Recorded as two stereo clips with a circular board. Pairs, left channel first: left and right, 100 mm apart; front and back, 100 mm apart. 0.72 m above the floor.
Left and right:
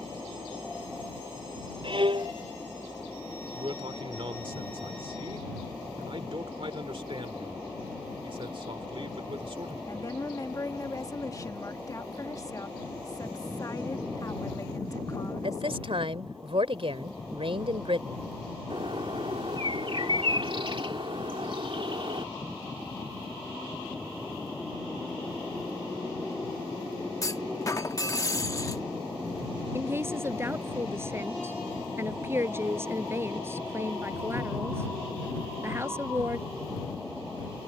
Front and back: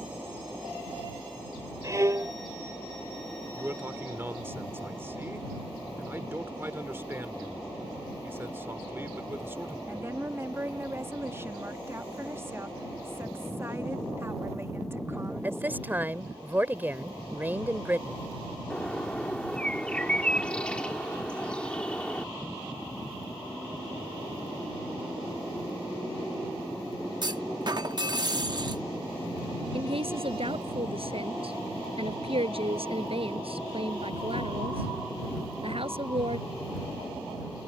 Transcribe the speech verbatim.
You are talking nonsense, I see, and I don't quite understand you, he said softly, but with a sort of... And then remembering the resolution marked out for herself, subsided outwardly into calm. As this time, Vortigern reigned in Britain. In cases of doubtful descent, and of peerages in advance claimed by collaterals, the House of Lords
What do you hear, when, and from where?
1.8 s a violin: 120° right
3.5 s a man speaking: 115° right
9.9 s a woman speaking: 125° left
15.4 s a woman speaking: 110° right
18.7 s a bird: 75° right
27.2 s a clunk: 140° left
29.7 s a woman speaking: 155° right